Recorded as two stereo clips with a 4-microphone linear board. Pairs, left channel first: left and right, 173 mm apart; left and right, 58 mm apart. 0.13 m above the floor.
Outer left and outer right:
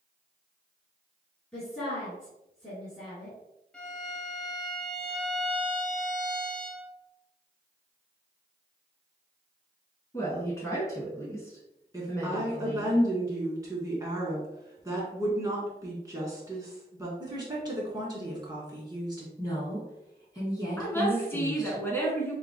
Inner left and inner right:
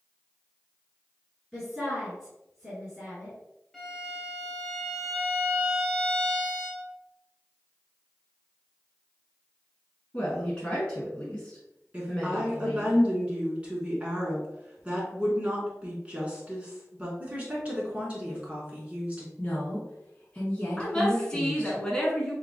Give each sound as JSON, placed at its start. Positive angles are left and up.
{"t": 1.5, "sound": "a woman speaking", "side_deg": 5, "distance_m": 2.0}
{"t": 3.7, "sound": "a violin", "side_deg": 5, "distance_m": 0.9}
{"t": 10.1, "sound": "a woman speaking", "side_deg": 20, "distance_m": 1.1}
{"t": 11.9, "sound": "a woman speaking", "side_deg": -20, "distance_m": 1.3}
{"t": 17.2, "sound": "a woman speaking", "side_deg": -25, "distance_m": 1.4}
{"t": 19.4, "sound": "a woman speaking", "side_deg": 20, "distance_m": 1.4}
{"t": 20.8, "sound": "a woman speaking", "side_deg": 15, "distance_m": 1.1}